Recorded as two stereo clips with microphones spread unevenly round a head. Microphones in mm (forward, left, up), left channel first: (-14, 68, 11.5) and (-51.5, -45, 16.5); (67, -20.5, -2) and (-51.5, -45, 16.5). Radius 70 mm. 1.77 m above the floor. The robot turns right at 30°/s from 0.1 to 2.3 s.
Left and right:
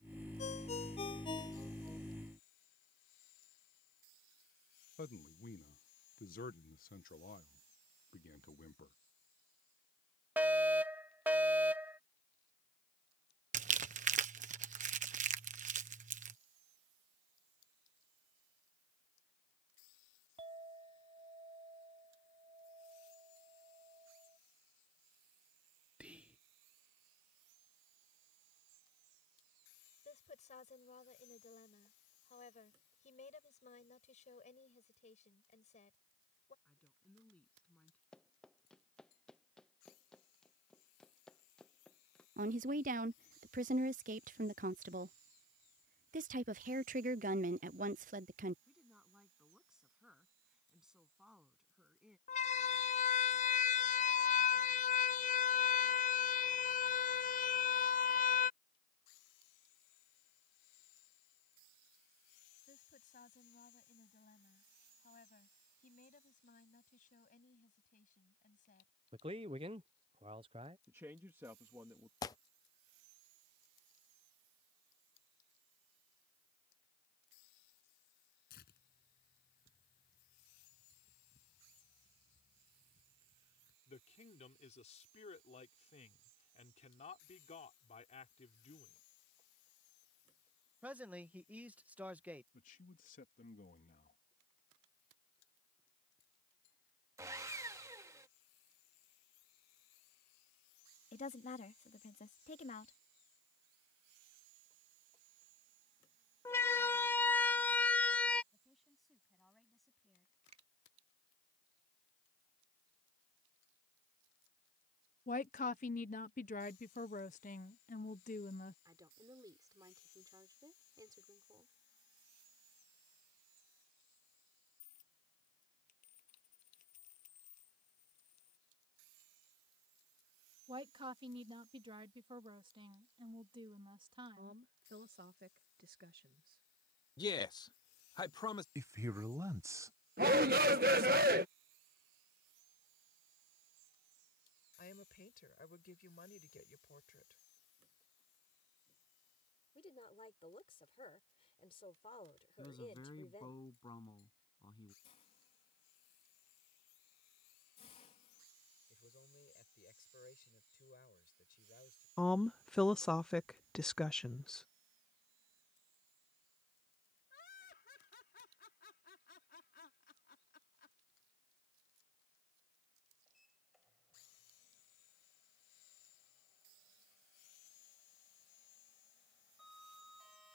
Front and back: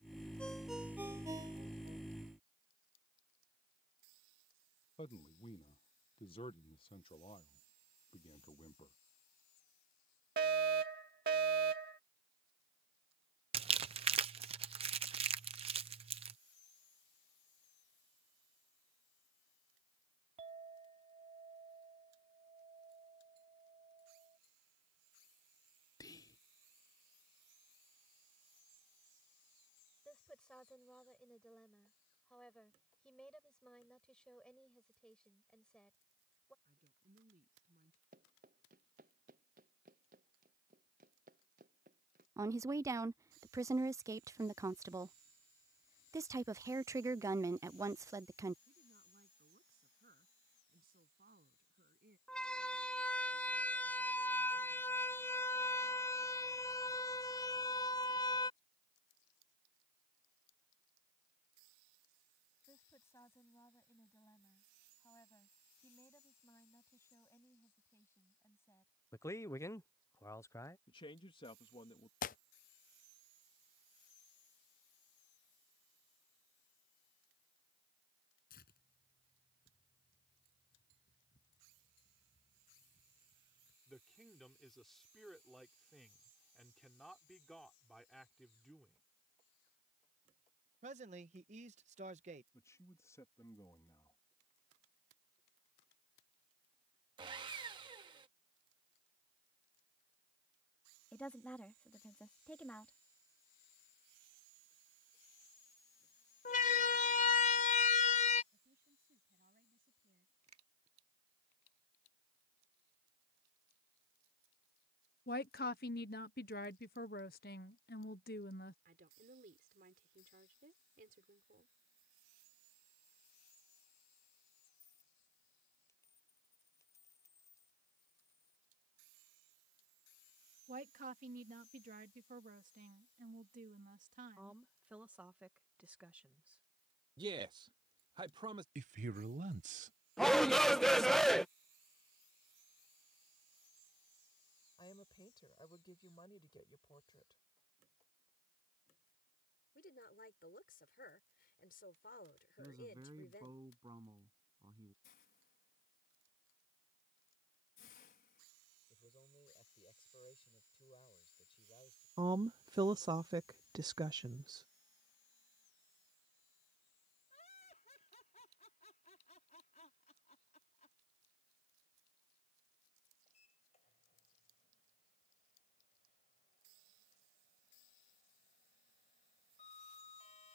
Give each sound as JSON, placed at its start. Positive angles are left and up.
{"t": 0.4, "sound": "a ringtone", "azimuth_deg": 95}
{"t": 5.0, "sound": "a man speaking", "azimuth_deg": 70}
{"t": 10.4, "sound": "a fire alarm", "azimuth_deg": 175}
{"t": 13.5, "sound": "crumpling", "azimuth_deg": -125}
{"t": 20.4, "sound": "a clink", "azimuth_deg": -145}
{"t": 26.0, "sound": "whispering", "azimuth_deg": -35}
{"t": 30.1, "sound": "a woman speaking", "azimuth_deg": 100}
{"t": 36.6, "sound": "a woman speaking", "azimuth_deg": 150}
{"t": 38.1, "sound": "running footsteps", "azimuth_deg": 155}
{"t": 42.4, "sound": "a woman speaking", "azimuth_deg": -110}
{"t": 48.7, "sound": "a woman speaking", "azimuth_deg": 170}
{"t": 52.3, "sound": "a siren", "azimuth_deg": 100}
{"t": 62.7, "sound": "a woman speaking", "azimuth_deg": 90}
{"t": 69.1, "sound": "a man speaking", "azimuth_deg": -55}
{"t": 70.9, "sound": "a man speaking", "azimuth_deg": -35}
{"t": 72.2, "sound": "tearing paper", "azimuth_deg": 5}
{"t": 78.5, "sound": "tearing paper", "azimuth_deg": 45}
{"t": 83.9, "sound": "a man speaking", "azimuth_deg": 105}
{"t": 90.8, "sound": "a man speaking", "azimuth_deg": 175}
{"t": 92.5, "sound": "a man speaking", "azimuth_deg": 85}
{"t": 97.2, "sound": "sawing", "azimuth_deg": -160}
{"t": 101.1, "sound": "a woman speaking", "azimuth_deg": 95}
{"t": 106.5, "sound": "a siren", "azimuth_deg": 0}
{"t": 108.5, "sound": "a woman speaking", "azimuth_deg": 160}
{"t": 110.5, "sound": "a finger snap", "azimuth_deg": -140}
{"t": 115.3, "sound": "a woman speaking", "azimuth_deg": 30}
{"t": 118.8, "sound": "a woman speaking", "azimuth_deg": -170}
{"t": 124.8, "sound": "a dropped coin", "azimuth_deg": 85}
{"t": 130.7, "sound": "a woman speaking", "azimuth_deg": -155}
{"t": 134.4, "sound": "a woman speaking", "azimuth_deg": -90}
{"t": 137.2, "sound": "a man speaking", "azimuth_deg": 130}
{"t": 138.8, "sound": "a man speaking", "azimuth_deg": -170}
{"t": 140.2, "sound": "a shout", "azimuth_deg": -75}
{"t": 144.8, "sound": "a woman speaking", "azimuth_deg": 75}
{"t": 149.8, "sound": "a woman speaking", "azimuth_deg": 15}
{"t": 152.6, "sound": "a man speaking", "azimuth_deg": 125}
{"t": 155.0, "sound": "a hiss", "azimuth_deg": 20}
{"t": 158.9, "sound": "a man speaking", "azimuth_deg": 70}
{"t": 162.2, "sound": "a woman speaking", "azimuth_deg": 160}
{"t": 167.3, "sound": "laughter", "azimuth_deg": 60}
{"t": 173.3, "sound": "a sliding door", "azimuth_deg": -20}